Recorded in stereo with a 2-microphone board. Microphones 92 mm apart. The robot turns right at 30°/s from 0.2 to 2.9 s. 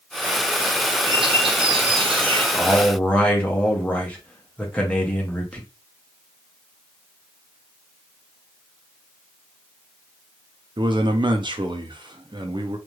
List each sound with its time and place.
1.1 s a bird: 110° right, 0.6 m; by 2.5 s 70° right, 0.6 m
2.5 s a man speaking: 5° left (ahead or behind), 0.9 m; by 5.6 s 15° left (ahead or behind), 0.9 m
10.8 s a man speaking: 60° right (ahead or behind), 0.6 m